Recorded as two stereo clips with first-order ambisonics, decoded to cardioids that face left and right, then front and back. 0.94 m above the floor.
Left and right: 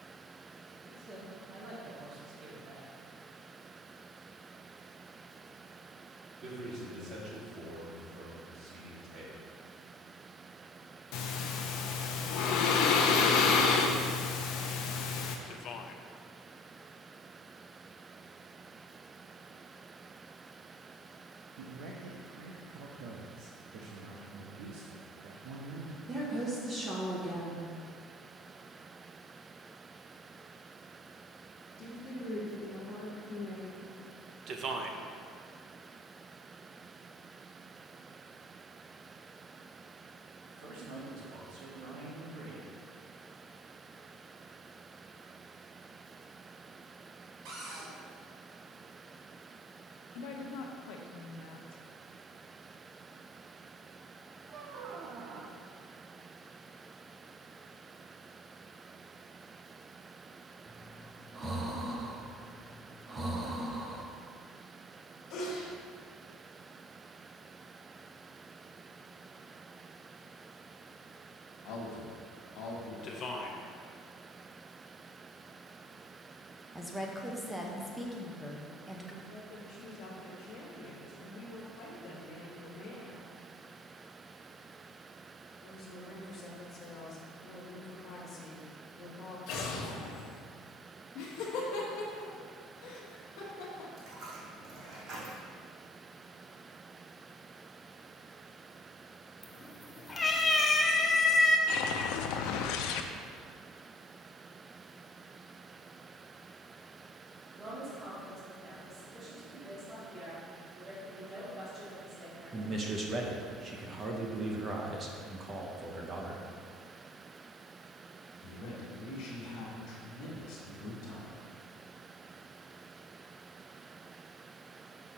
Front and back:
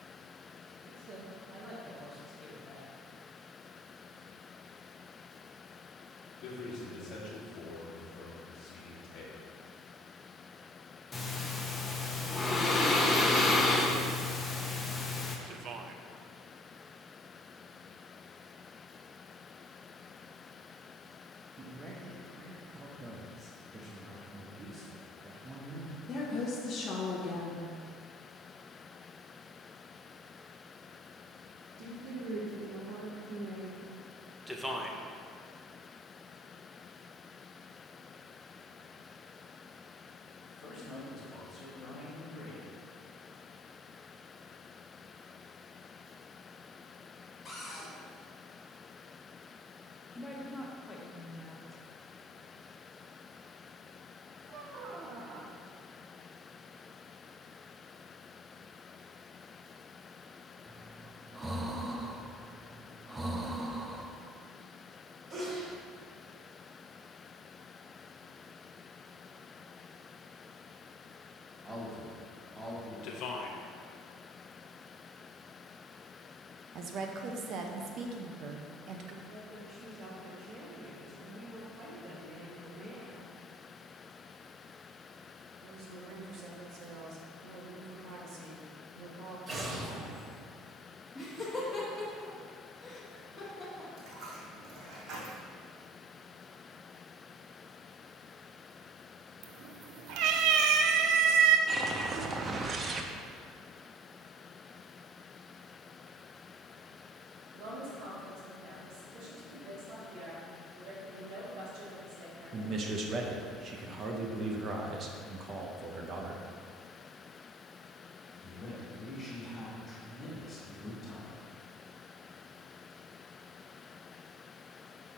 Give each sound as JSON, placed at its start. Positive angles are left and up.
{"t": 0.9, "sound": "a man speaking", "azimuth_deg": -165, "distance_m": 1.3}
{"t": 6.4, "sound": "a man speaking", "azimuth_deg": -40, "distance_m": 2.0}
{"t": 11.1, "sound": "breathing", "azimuth_deg": 75, "distance_m": 0.8}
{"t": 15.5, "sound": "a man speaking", "azimuth_deg": 130, "distance_m": 0.5}
{"t": 21.6, "sound": "a man speaking", "azimuth_deg": -110, "distance_m": 0.8}
{"t": 26.1, "sound": "a woman speaking", "azimuth_deg": -35, "distance_m": 1.0}
{"t": 31.8, "sound": "a woman speaking", "azimuth_deg": 150, "distance_m": 1.4}
{"t": 34.5, "sound": "a man speaking", "azimuth_deg": -90, "distance_m": 0.7}
{"t": 40.5, "sound": "a man speaking", "azimuth_deg": -75, "distance_m": 2.0}
{"t": 47.5, "sound": "a cupboard door", "azimuth_deg": -75, "distance_m": 2.0}
{"t": 50.1, "sound": "a woman speaking", "azimuth_deg": 80, "distance_m": 1.0}
{"t": 54.5, "sound": "a squeak", "azimuth_deg": -125, "distance_m": 0.6}
{"t": 60.7, "sound": "breathing", "azimuth_deg": -120, "distance_m": 0.5}
{"t": 65.3, "sound": "a sneeze", "azimuth_deg": 120, "distance_m": 1.5}
{"t": 71.7, "sound": "a man speaking", "azimuth_deg": 100, "distance_m": 1.5}
{"t": 73.0, "sound": "a man speaking", "azimuth_deg": 35, "distance_m": 0.7}
{"t": 76.8, "sound": "a woman speaking", "azimuth_deg": -175, "distance_m": 0.8}
{"t": 79.2, "sound": "a woman speaking", "azimuth_deg": 120, "distance_m": 1.5}
{"t": 85.6, "sound": "a woman speaking", "azimuth_deg": 150, "distance_m": 1.5}
{"t": 89.5, "sound": "an explosion", "azimuth_deg": 115, "distance_m": 1.1}
{"t": 91.2, "sound": "laughter", "azimuth_deg": 85, "distance_m": 1.3}
{"t": 94.0, "sound": "a dropped coin", "azimuth_deg": -135, "distance_m": 2.0}
{"t": 99.4, "sound": "a cat meowing", "azimuth_deg": 165, "distance_m": 0.6}
{"t": 101.7, "sound": "a whoosh", "azimuth_deg": 110, "distance_m": 0.5}
{"t": 107.5, "sound": "a woman speaking", "azimuth_deg": -155, "distance_m": 2.5}
{"t": 112.5, "sound": "a man speaking", "azimuth_deg": -140, "distance_m": 0.7}
{"t": 118.4, "sound": "a man speaking", "azimuth_deg": 65, "distance_m": 1.8}